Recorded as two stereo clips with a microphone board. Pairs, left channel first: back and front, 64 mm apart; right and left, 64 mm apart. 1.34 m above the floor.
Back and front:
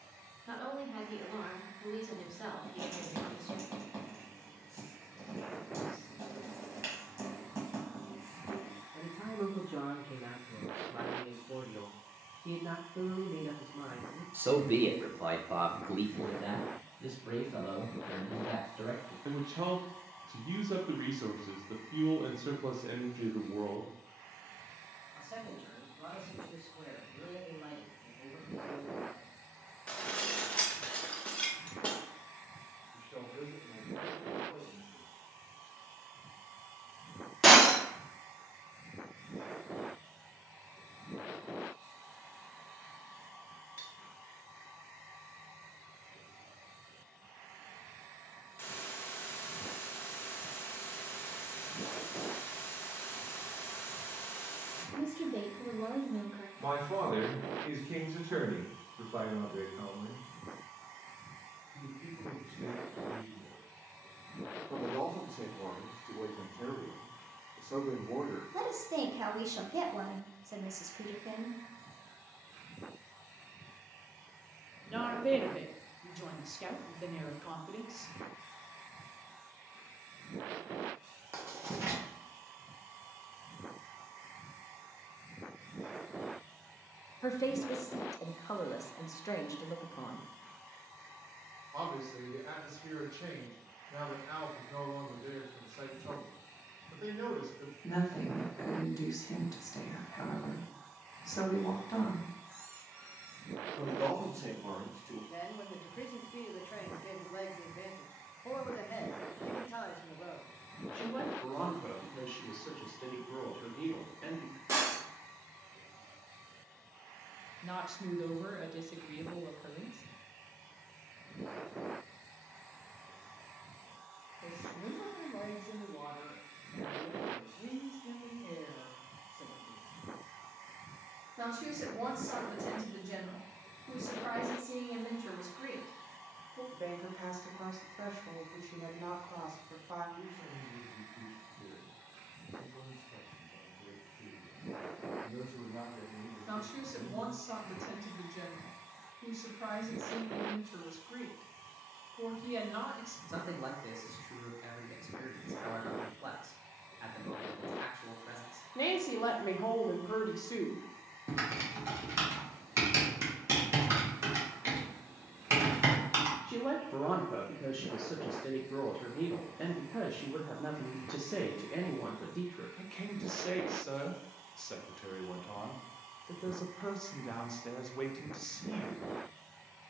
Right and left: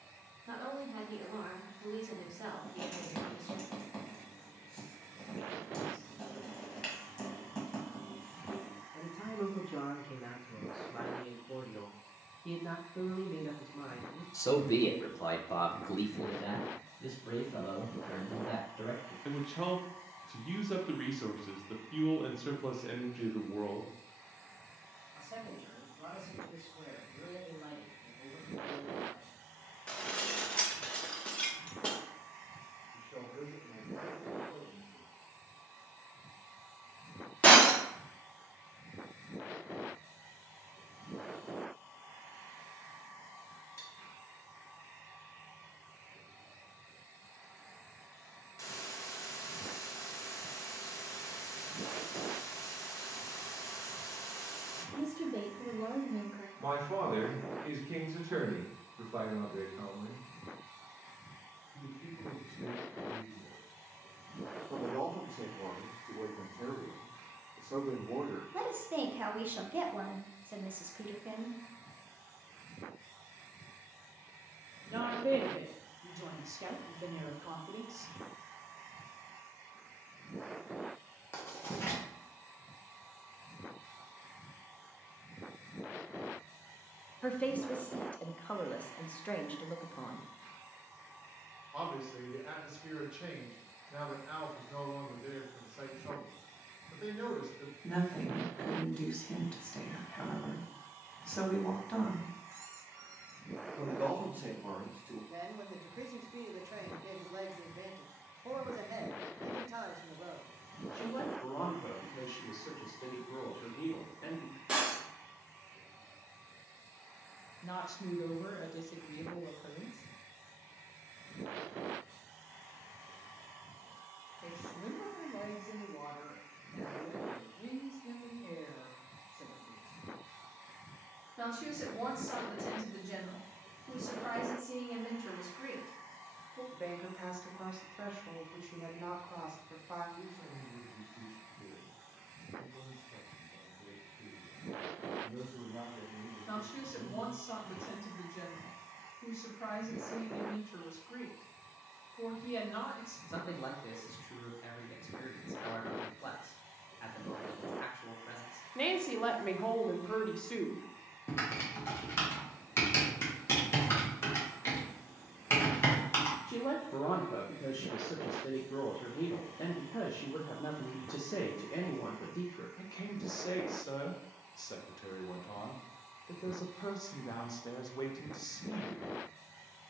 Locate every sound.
0.5 s a woman speaking: 85° left, 2.0 m
2.6 s writing: 15° right, 1.7 m
8.9 s a man speaking: 5° right, 0.6 m
14.3 s a man speaking: 55° right, 0.5 m
16.1 s a man speaking: 75° right, 1.6 m
19.2 s a man speaking: 5° right, 0.5 m
25.1 s a man speaking: 60° left, 2.0 m
29.9 s dishes clattering: 135° right, 0.6 m
32.9 s a man speaking: 75° left, 1.8 m
37.4 s breaking glass: 90° right, 0.8 m
43.8 s cutlery clinking: 50° right, 1.1 m
48.6 s a hiss: 125° right, 0.6 m
55.0 s a woman speaking: 55° left, 2 m
56.6 s a man speaking: 50° left, 1.3 m
61.7 s a man speaking: 60° right, 1.3 m
64.7 s a man speaking: 50° left, 2 m
68.5 s a woman speaking: 30° left, 0.7 m
74.9 s a woman speaking: 95° left, 0.7 m
81.3 s writing: 40° right, 1.0 m
87.2 s a woman speaking: 155° right, 0.6 m
91.7 s a man speaking: 10° left, 1.4 m
97.8 s a woman speaking: 160° right, 1.2 m
102.5 s a squeak: 50° left, 2 m
103.8 s a man speaking: 30° left, 1.0 m
105.3 s a man speaking: 125° left, 0.6 m
110.9 s a woman speaking: 105° right, 1.0 m
114.7 s breaking glass: 20° left, 1.0 m
117.6 s a woman speaking: 80° right, 0.7 m
124.4 s a woman speaking: 145° right, 0.7 m
131.4 s a woman speaking: 10° left, 1.2 m
136.7 s a woman speaking: 15° left, 1.0 m
140.2 s a man speaking: 30° left, 2.0 m
146.5 s a woman speaking: 40° right, 1.2 m
153.3 s a man speaking: 40° right, 0.9 m
158.8 s a woman speaking: 165° right, 0.7 m
161.3 s typing on a keyboard: 40° right, 0.9 m
166.4 s a woman speaking: 90° right, 0.6 m
172.8 s a man speaking: 100° right, 0.7 m